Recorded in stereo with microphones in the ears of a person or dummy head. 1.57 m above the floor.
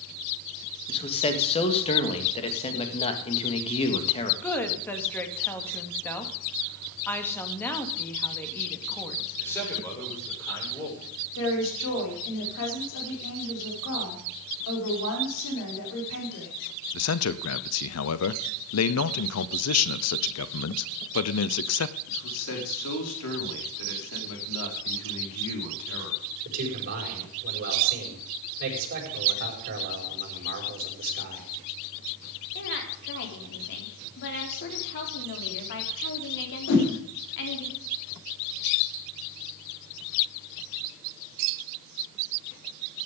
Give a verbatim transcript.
This was said so sternly that it sent McNutt into an ague of terror. Good, says Drake Tell to himself. I shall now see how they eat at court. The second mother was the kind wolf. There is joy in the presence of the angels of God over one sinner that repenteth. The centre of gravity, however, lay not in composition of such a government, but in its acceptance. This was said so sternly that it sent McNutt into an ague of terror. The two combined, when well seen, make a spectacle without parallel among the marvels of the sky. They're not dragging anything, but are sort of helping the leader by crowding against him. Anything.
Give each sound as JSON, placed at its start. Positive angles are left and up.
{"t": 0.9, "sound": "a man speaking", "side_deg": 35, "distance_m": 2.0}
{"t": 4.4, "sound": "a woman speaking", "side_deg": 10, "distance_m": 2.5}
{"t": 9.4, "sound": "a man speaking", "side_deg": 15, "distance_m": 7.0}
{"t": 11.3, "sound": "a woman speaking", "side_deg": 75, "distance_m": 5.0}
{"t": 16.9, "sound": "a man speaking", "side_deg": 80, "distance_m": 0.7}
{"t": 22.1, "sound": "a man speaking", "side_deg": 85, "distance_m": 4.0}
{"t": 26.4, "sound": "a man speaking", "side_deg": -50, "distance_m": 6.5}
{"t": 32.5, "sound": "a woman speaking", "side_deg": 65, "distance_m": 3.5}
{"t": 36.7, "sound": "a whoosh", "side_deg": 80, "distance_m": 6.0}